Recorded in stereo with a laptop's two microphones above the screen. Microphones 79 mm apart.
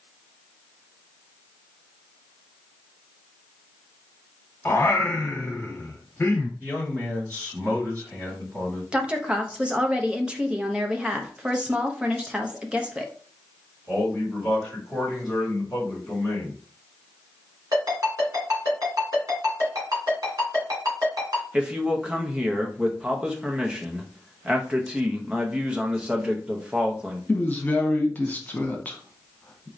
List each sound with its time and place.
4.7 s singing: 30° left (ahead or behind), 0.8 m
6.6 s a man speaking: 40° right (ahead or behind), 2.5 m
8.9 s a woman speaking: 15° right (ahead or behind), 0.5 m
13.9 s a man speaking: 5° right (ahead or behind), 3 m
17.7 s a ringtone: 50° right (ahead or behind), 1.9 m
21.5 s a man speaking: 15° right (ahead or behind), 0.6 m
27.3 s a woman speaking: 20° left (ahead or behind), 0.9 m